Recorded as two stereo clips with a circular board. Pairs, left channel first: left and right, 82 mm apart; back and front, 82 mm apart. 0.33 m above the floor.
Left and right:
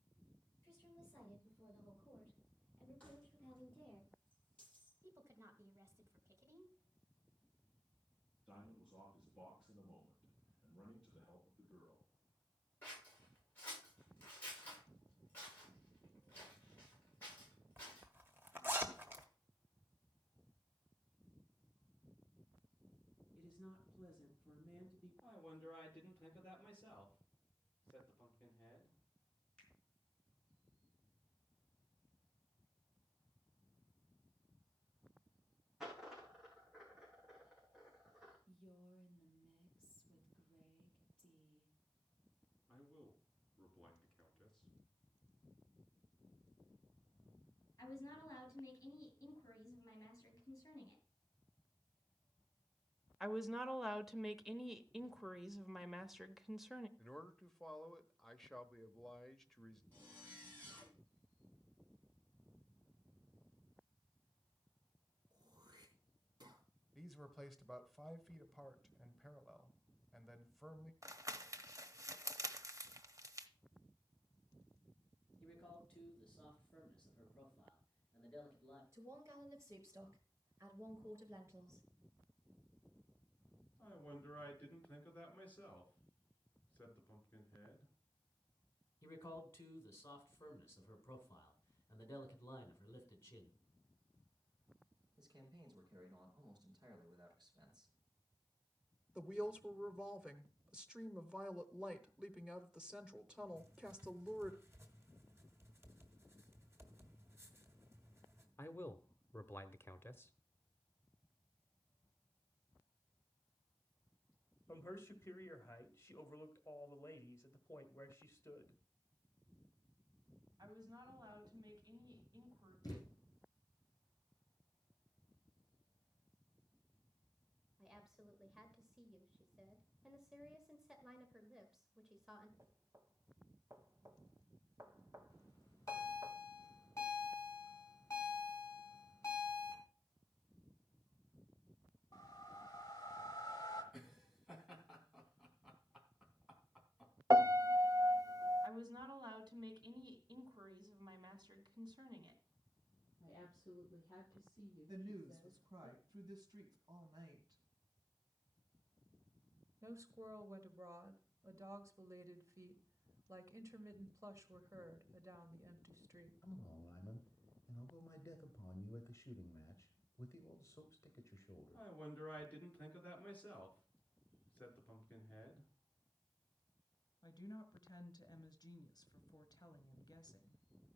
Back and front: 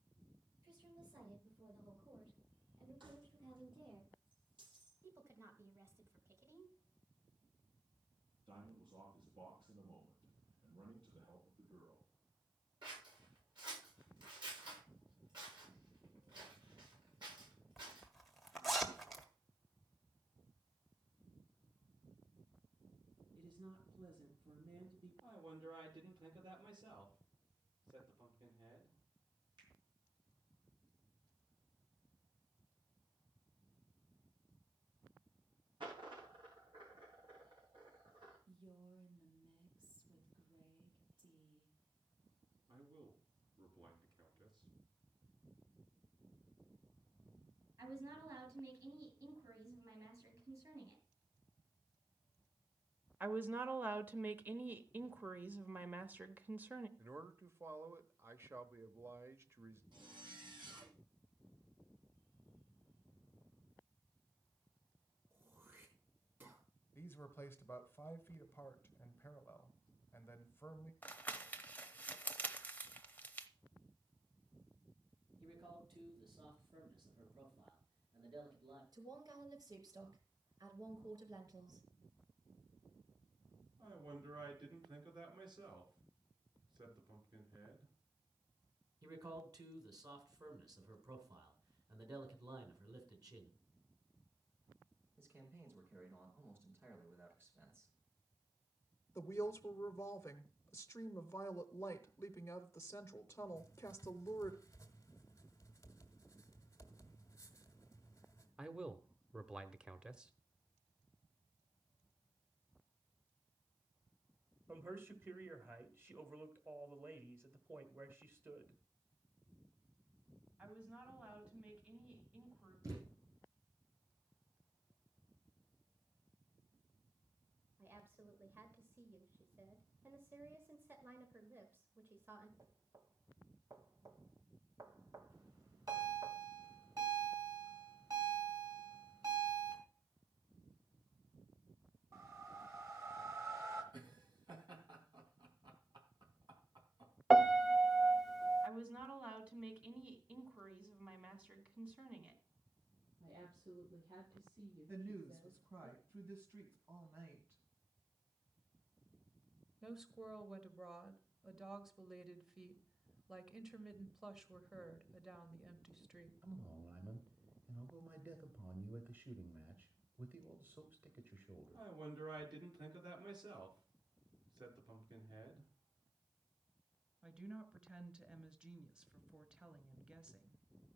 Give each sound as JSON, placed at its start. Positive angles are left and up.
{"t": 0.6, "sound": "a woman speaking", "azimuth_deg": 30, "distance_m": 7.5}
{"t": 3.0, "sound": "keys jangling", "azimuth_deg": 15, "distance_m": 7.0}
{"t": 5.0, "sound": "a woman speaking", "azimuth_deg": -45, "distance_m": 2.0}
{"t": 8.5, "sound": "a man speaking", "azimuth_deg": 0, "distance_m": 5.0}
{"t": 12.8, "sound": "scissors", "azimuth_deg": 25, "distance_m": 9.0}
{"t": 17.8, "sound": "a zipper", "azimuth_deg": -95, "distance_m": 1.6}
{"t": 23.4, "sound": "a woman speaking", "azimuth_deg": 0, "distance_m": 5.0}
{"t": 25.2, "sound": "a man speaking", "azimuth_deg": 20, "distance_m": 7.5}
{"t": 29.6, "sound": "a finger snap", "azimuth_deg": 10, "distance_m": 4.5}
{"t": 35.8, "sound": "a dropped coin", "azimuth_deg": -5, "distance_m": 4.5}
{"t": 38.5, "sound": "a woman speaking", "azimuth_deg": 10, "distance_m": 6.0}
{"t": 42.7, "sound": "a man speaking", "azimuth_deg": 5, "distance_m": 4.5}
{"t": 47.8, "sound": "a woman speaking", "azimuth_deg": 40, "distance_m": 6.5}
{"t": 53.2, "sound": "a woman speaking", "azimuth_deg": -10, "distance_m": 0.9}
{"t": 57.0, "sound": "a man speaking", "azimuth_deg": 10, "distance_m": 0.9}
{"t": 59.9, "sound": "a zipper", "azimuth_deg": 25, "distance_m": 9.5}
{"t": 65.3, "sound": "throat clearing", "azimuth_deg": -65, "distance_m": 3.0}
{"t": 67.0, "sound": "a man speaking", "azimuth_deg": 180, "distance_m": 1.3}
{"t": 71.0, "sound": "crumpling", "azimuth_deg": -120, "distance_m": 0.9}
{"t": 75.4, "sound": "a man speaking", "azimuth_deg": 10, "distance_m": 6.5}
{"t": 78.9, "sound": "a woman speaking", "azimuth_deg": -40, "distance_m": 4.5}
{"t": 83.8, "sound": "a man speaking", "azimuth_deg": 20, "distance_m": 5.0}
{"t": 89.0, "sound": "a man speaking", "azimuth_deg": 35, "distance_m": 3.0}
{"t": 95.2, "sound": "a man speaking", "azimuth_deg": -65, "distance_m": 4.0}
{"t": 99.2, "sound": "a woman speaking", "azimuth_deg": -165, "distance_m": 1.0}
{"t": 103.6, "sound": "writing", "azimuth_deg": -140, "distance_m": 1.9}
{"t": 108.6, "sound": "a man speaking", "azimuth_deg": 70, "distance_m": 0.9}
{"t": 114.7, "sound": "a man speaking", "azimuth_deg": 45, "distance_m": 1.8}
{"t": 120.6, "sound": "a woman speaking", "azimuth_deg": -75, "distance_m": 2.5}
{"t": 122.8, "sound": "a thud", "azimuth_deg": 45, "distance_m": 6.5}
{"t": 127.8, "sound": "a woman speaking", "azimuth_deg": -15, "distance_m": 1.5}
{"t": 132.6, "sound": "knocking", "azimuth_deg": -40, "distance_m": 1.1}
{"t": 135.3, "sound": "a bell", "azimuth_deg": 40, "distance_m": 4.0}
{"t": 142.1, "sound": "a whoosh", "azimuth_deg": 45, "distance_m": 2.5}
{"t": 143.9, "sound": "laughter", "azimuth_deg": -5, "distance_m": 3.5}
{"t": 147.3, "sound": "a piano", "azimuth_deg": -85, "distance_m": 0.8}
{"t": 148.6, "sound": "a woman speaking", "azimuth_deg": -75, "distance_m": 2.5}
{"t": 153.2, "sound": "a woman speaking", "azimuth_deg": 45, "distance_m": 10.0}
{"t": 154.9, "sound": "a woman speaking", "azimuth_deg": -60, "distance_m": 1.9}
{"t": 159.8, "sound": "a woman speaking", "azimuth_deg": -85, "distance_m": 1.5}
{"t": 166.4, "sound": "a man speaking", "azimuth_deg": 55, "distance_m": 1.4}
{"t": 171.7, "sound": "a man speaking", "azimuth_deg": 20, "distance_m": 4.5}
{"t": 177.2, "sound": "a woman speaking", "azimuth_deg": 75, "distance_m": 1.6}